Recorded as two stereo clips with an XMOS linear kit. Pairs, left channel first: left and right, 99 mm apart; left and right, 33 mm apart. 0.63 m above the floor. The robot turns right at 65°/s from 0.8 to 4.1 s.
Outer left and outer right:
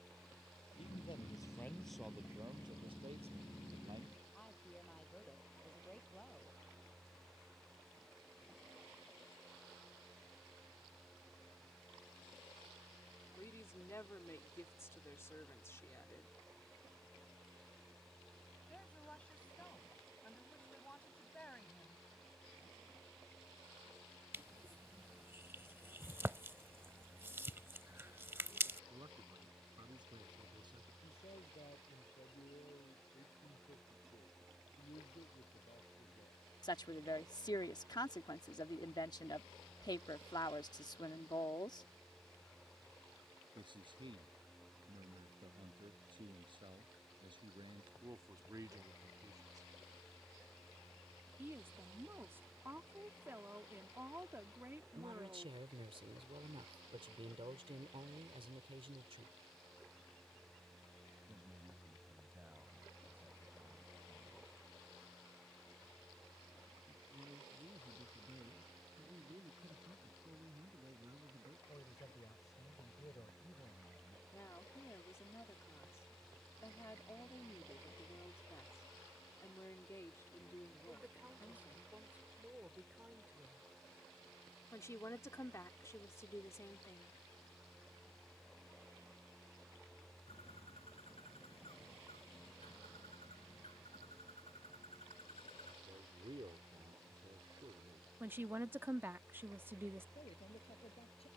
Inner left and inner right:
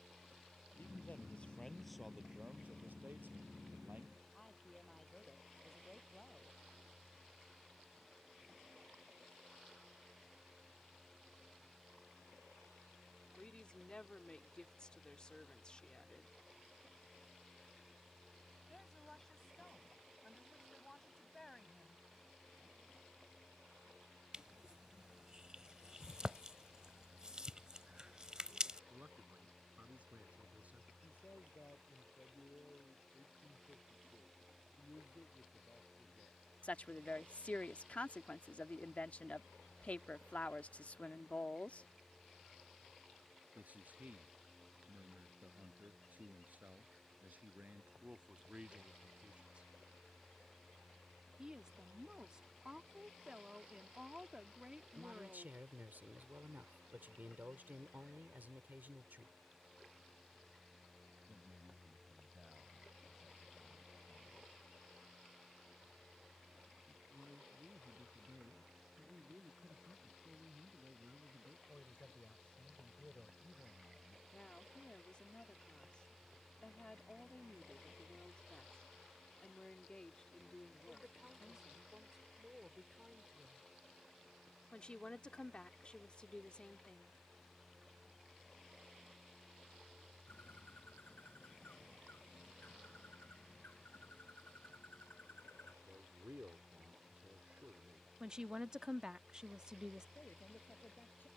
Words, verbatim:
Even his friends saw the germs of his statesman. Like, I fear my verdict is a great blow. Ladies never make gifts to their servants, she added. There's a luscious stone, under which they wanted to bury him. Reluctantly, Bobby's place over says he says that in February eighteen fifty-two, he used it with the best result. Such were the very serious consequences of the invention of paper flowers to swim in bowls. This is he, murmured the hunter to himself as he ran. Wolf was raging with impatience. He is the most awful fellow in all the great world. My share of nursing is well enough, but to be indulged in only as an occasional treat. Now here was another class that had all they needed of the world's best, and were engaged in doing work. The Countess once more be kind to him. When she wanted to come back, she was to do the same thing. Real. When she wanted to come back, she was to do this.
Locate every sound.
0.8 s a man speaking: 105° left; by 4.2 s 40° right
4.3 s a woman speaking: 10° left (ahead or behind)
13.3 s a woman speaking: 25° left (ahead or behind)
18.7 s a woman speaking: 15° left (ahead or behind)
24.3 s crushing: 25° right (ahead or behind)
28.9 s a man speaking: 45° right (ahead or behind)
31.0 s a man speaking: 75° left (ahead or behind)
36.6 s a woman speaking: 45° left (ahead or behind)
43.5 s a man speaking: 50° right (ahead or behind)
48.0 s a man speaking: 35° right (ahead or behind)
51.4 s a woman speaking: 25° right (ahead or behind)
54.9 s a man speaking: 65° right (ahead or behind)
61.3 s a man speaking: 15° right (ahead or behind)
66.9 s a man speaking: 35° right (ahead or behind)
71.7 s a man speaking: 35° left (ahead or behind)
74.3 s a woman speaking: 25° left (ahead or behind)
80.9 s a woman speaking: 20° right (ahead or behind)
84.7 s a woman speaking: 30° left (ahead or behind)
90.3 s a bird: 80° left
95.8 s a man speaking: 60° right (ahead or behind)
98.2 s a woman speaking: 20° right (ahead or behind)
100.2 s a man speaking: 75° left (ahead or behind)